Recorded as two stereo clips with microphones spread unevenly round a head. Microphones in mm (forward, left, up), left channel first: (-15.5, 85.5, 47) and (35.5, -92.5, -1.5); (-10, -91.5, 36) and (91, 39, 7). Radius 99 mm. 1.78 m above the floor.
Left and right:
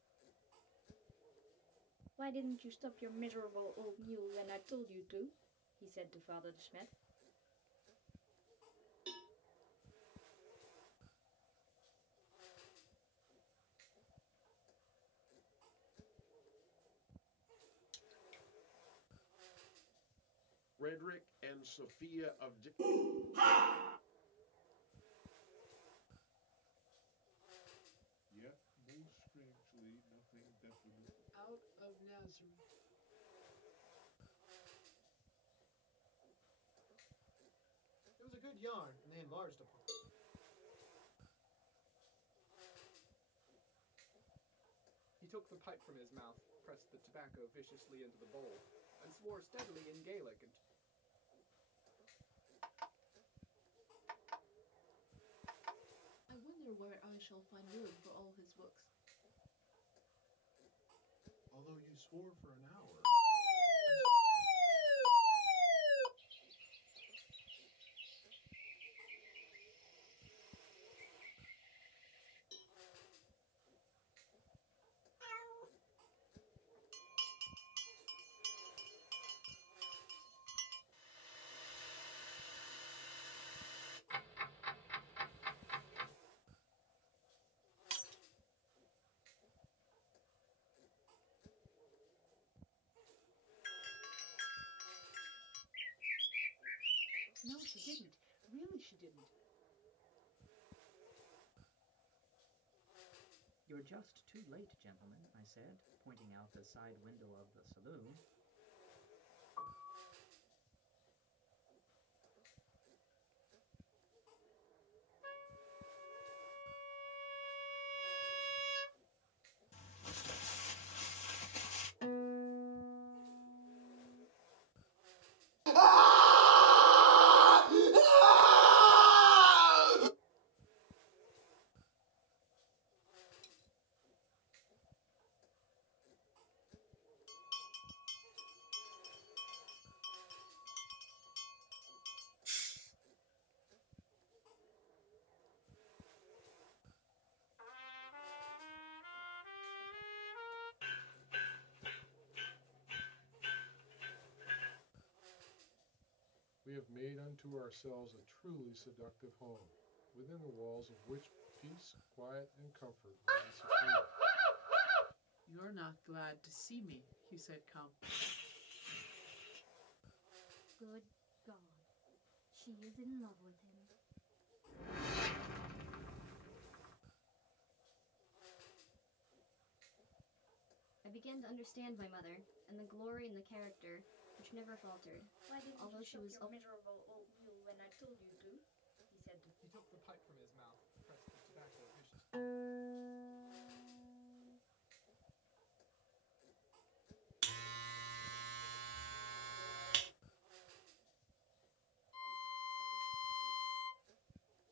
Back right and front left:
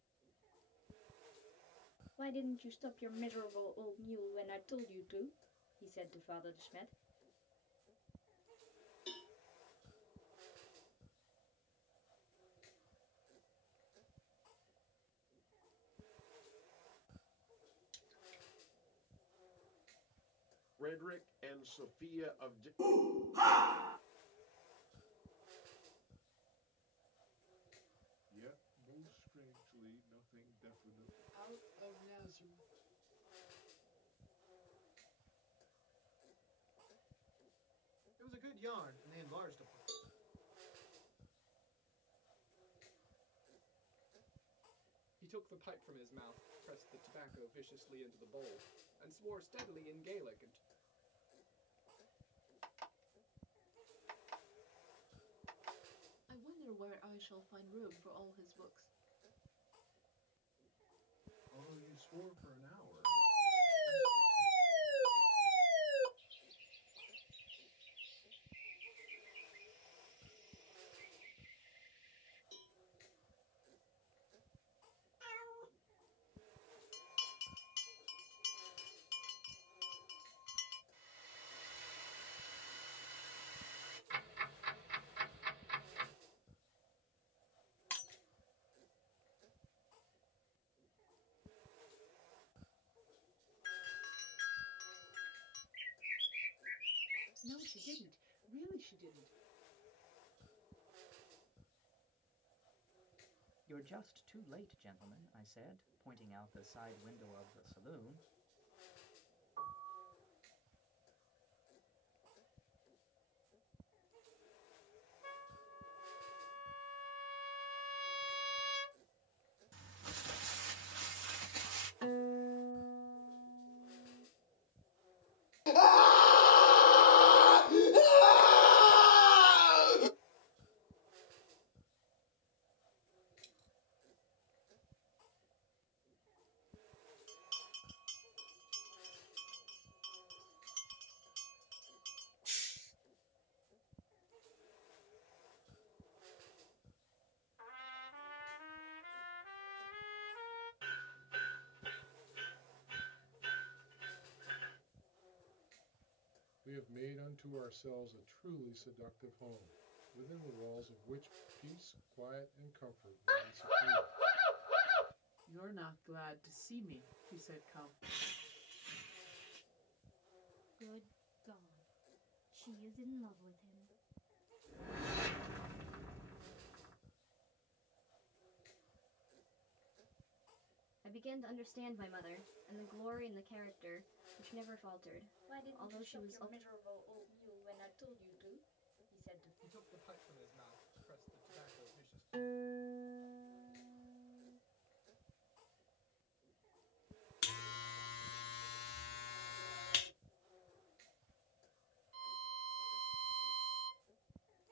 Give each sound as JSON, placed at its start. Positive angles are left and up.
{"t": 2.2, "sound": "a woman speaking", "azimuth_deg": -130, "distance_m": 0.6}
{"t": 9.1, "sound": "a cowbell", "azimuth_deg": 175, "distance_m": 0.6}
{"t": 17.9, "sound": "a crack", "azimuth_deg": 105, "distance_m": 0.8}
{"t": 20.8, "sound": "a man speaking", "azimuth_deg": 145, "distance_m": 0.6}
{"t": 22.8, "sound": "a shout", "azimuth_deg": -20, "distance_m": 0.8}
{"t": 28.3, "sound": "a man speaking", "azimuth_deg": 70, "distance_m": 0.9}
{"t": 31.3, "sound": "a woman speaking", "azimuth_deg": 85, "distance_m": 1.5}
{"t": 38.2, "sound": "a man speaking", "azimuth_deg": 45, "distance_m": 1.1}
{"t": 39.9, "sound": "a cowbell", "azimuth_deg": 70, "distance_m": 1.3}
{"t": 45.2, "sound": "a man speaking", "azimuth_deg": 15, "distance_m": 0.9}
{"t": 49.6, "sound": "tapping", "azimuth_deg": 0, "distance_m": 1.7}
{"t": 52.6, "sound": "an alarm clock", "azimuth_deg": 30, "distance_m": 1.3}
{"t": 56.3, "sound": "a woman speaking", "azimuth_deg": 70, "distance_m": 1.1}
{"t": 61.5, "sound": "a man speaking", "azimuth_deg": 145, "distance_m": 0.9}
{"t": 63.0, "sound": "a fire alarm", "azimuth_deg": 95, "distance_m": 1.3}
{"t": 66.2, "sound": "a bird", "azimuth_deg": 105, "distance_m": 1.6}
{"t": 72.5, "sound": "a cowbell", "azimuth_deg": 110, "distance_m": 0.7}
{"t": 75.2, "sound": "a cat meowing", "azimuth_deg": 145, "distance_m": 1.0}
{"t": 76.9, "sound": "a bell", "azimuth_deg": -120, "distance_m": 0.6}
{"t": 80.9, "sound": "a hair dryer", "azimuth_deg": 65, "distance_m": 1.8}
{"t": 84.1, "sound": "ticking", "azimuth_deg": 40, "distance_m": 1.3}
{"t": 87.9, "sound": "breaking glass", "azimuth_deg": -125, "distance_m": 0.8}
{"t": 93.6, "sound": "a doorbell", "azimuth_deg": 160, "distance_m": 0.5}
{"t": 95.7, "sound": "a bird", "azimuth_deg": 150, "distance_m": 0.8}
{"t": 97.4, "sound": "a woman speaking", "azimuth_deg": 25, "distance_m": 0.9}
{"t": 103.7, "sound": "a man speaking", "azimuth_deg": -35, "distance_m": 0.6}
{"t": 109.6, "sound": "a piano", "azimuth_deg": 70, "distance_m": 1.7}
{"t": 115.2, "sound": "a trumpet", "azimuth_deg": 30, "distance_m": 1.6}
{"t": 119.7, "sound": "crumpling", "azimuth_deg": 70, "distance_m": 0.5}
{"t": 122.0, "sound": "a guitar", "azimuth_deg": 60, "distance_m": 0.9}
{"t": 125.7, "sound": "a scream", "azimuth_deg": -95, "distance_m": 0.5}
{"t": 133.4, "sound": "a dropped coin", "azimuth_deg": 85, "distance_m": 1.8}
{"t": 137.3, "sound": "a bell", "azimuth_deg": 75, "distance_m": 0.9}
{"t": 142.4, "sound": "a hiss", "azimuth_deg": 15, "distance_m": 1.9}
{"t": 147.6, "sound": "a trumpet", "azimuth_deg": 85, "distance_m": 1.4}
{"t": 150.8, "sound": "hammering", "azimuth_deg": 120, "distance_m": 0.5}
{"t": 156.7, "sound": "a man speaking", "azimuth_deg": 20, "distance_m": 1.1}
{"t": 163.3, "sound": "a scream", "azimuth_deg": -125, "distance_m": 0.8}
{"t": 165.5, "sound": "a woman speaking", "azimuth_deg": 130, "distance_m": 0.8}
{"t": 168.0, "sound": "laughter", "azimuth_deg": 95, "distance_m": 0.6}
{"t": 170.8, "sound": "a woman speaking", "azimuth_deg": 5, "distance_m": 0.9}
{"t": 174.7, "sound": "a whoosh", "azimuth_deg": 135, "distance_m": 1.1}
{"t": 181.0, "sound": "a woman speaking", "azimuth_deg": 140, "distance_m": 0.7}
{"t": 185.5, "sound": "a woman speaking", "azimuth_deg": 95, "distance_m": 1.5}
{"t": 189.6, "sound": "a man speaking", "azimuth_deg": 155, "distance_m": 1.4}
{"t": 192.3, "sound": "a guitar", "azimuth_deg": 20, "distance_m": 0.8}
{"t": 197.4, "sound": "a buzzer", "azimuth_deg": -115, "distance_m": 0.5}
{"t": 202.1, "sound": "a violin", "azimuth_deg": 50, "distance_m": 0.8}